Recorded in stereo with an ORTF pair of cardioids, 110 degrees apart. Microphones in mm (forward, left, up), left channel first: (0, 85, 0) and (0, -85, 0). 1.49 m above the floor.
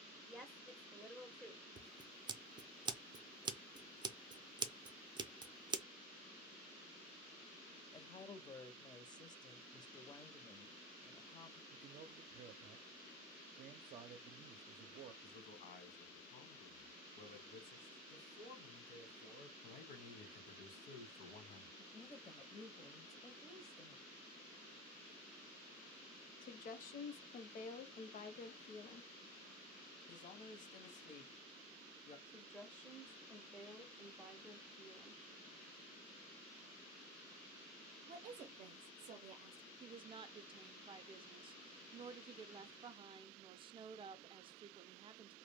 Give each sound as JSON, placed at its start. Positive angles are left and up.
{"t": 0.3, "sound": "a woman speaking", "azimuth_deg": -10, "distance_m": 0.6}
{"t": 1.8, "sound": "scissors", "azimuth_deg": -25, "distance_m": 0.5}
{"t": 7.9, "sound": "a woman speaking", "azimuth_deg": 25, "distance_m": 0.6}
{"t": 11.7, "sound": "a man speaking", "azimuth_deg": -55, "distance_m": 0.5}
{"t": 15.2, "sound": "a man speaking", "azimuth_deg": 65, "distance_m": 1.1}
{"t": 18.1, "sound": "a man speaking", "azimuth_deg": 65, "distance_m": 1.0}
{"t": 19.6, "sound": "a man speaking", "azimuth_deg": 65, "distance_m": 1.0}
{"t": 21.8, "sound": "a woman speaking", "azimuth_deg": 25, "distance_m": 0.6}
{"t": 26.4, "sound": "a woman speaking", "azimuth_deg": 60, "distance_m": 0.7}
{"t": 30.1, "sound": "a man speaking", "azimuth_deg": 50, "distance_m": 0.8}
{"t": 32.3, "sound": "a woman speaking", "azimuth_deg": -5, "distance_m": 0.6}
{"t": 38.1, "sound": "a woman speaking", "azimuth_deg": -55, "distance_m": 0.6}
{"t": 39.8, "sound": "a woman speaking", "azimuth_deg": -30, "distance_m": 0.5}